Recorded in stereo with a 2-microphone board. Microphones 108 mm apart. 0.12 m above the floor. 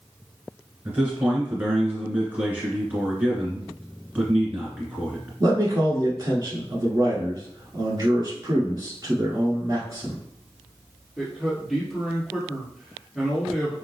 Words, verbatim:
At this point, the bearings of the mid-glacier depot are given, but need not be quoted. Let me call the attention of the writers on jurisprudence to their own maxim. It cut deeper and quicker, and only a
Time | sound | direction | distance
0.8 | a man speaking | 15° right (ahead or behind) | 1.4 m
5.4 | a man speaking | 35° right (ahead or behind) | 1.2 m
11.2 | a man speaking | centre (ahead or behind) | 1.7 m